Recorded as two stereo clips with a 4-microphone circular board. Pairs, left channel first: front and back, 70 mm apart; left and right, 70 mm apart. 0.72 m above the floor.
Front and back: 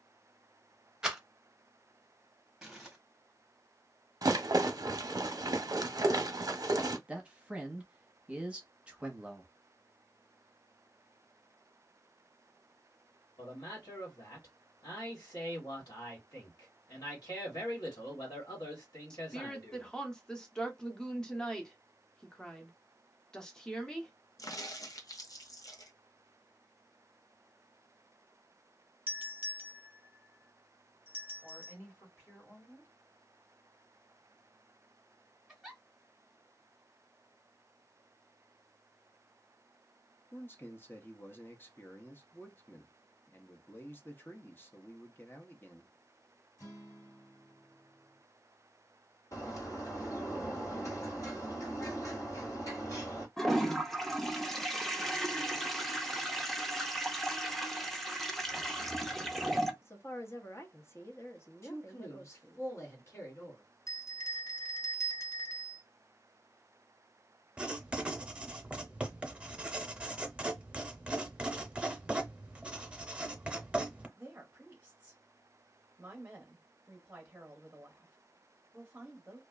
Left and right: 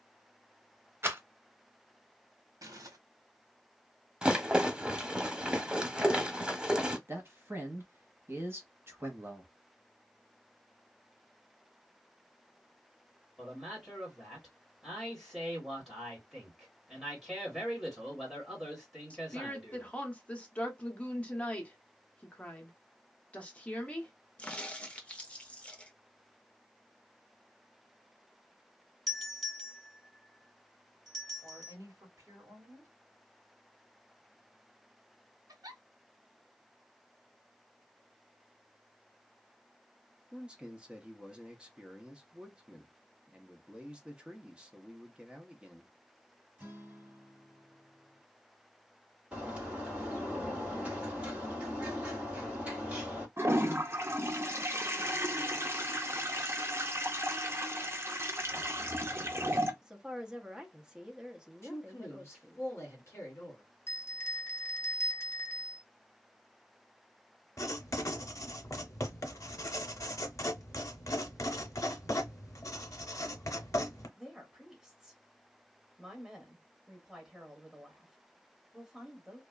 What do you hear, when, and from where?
1.0 s a rattle: 110° right, 0.6 m
2.6 s crumpling: 95° right, 1.0 m
4.2 s a rattle: 165° right, 0.5 m
7.1 s a man speaking: 120° right, 0.9 m
13.4 s a man speaking: 5° right, 1.5 m
19.1 s a woman speaking: 65° left, 0.7 m
24.4 s a crack: 20° left, 0.5 m
29.1 s a doorbell: 160° left, 1.4 m
31.4 s a woman speaking: 50° right, 1.3 m
35.5 s a giggle: 90° right, 1.2 m
40.3 s a man speaking: 25° right, 0.6 m
46.6 s a guitar: 20° right, 1.9 m
49.3 s a bird: 20° right, 1.5 m
53.4 s a toilet flushing: 85° right, 0.6 m
59.8 s a woman speaking: 15° right, 0.6 m
61.6 s a man speaking: 45° left, 1.4 m
63.9 s a bell: 40° left, 0.6 m
67.6 s writing: 110° left, 0.6 m
74.2 s a woman speaking: 170° right, 0.8 m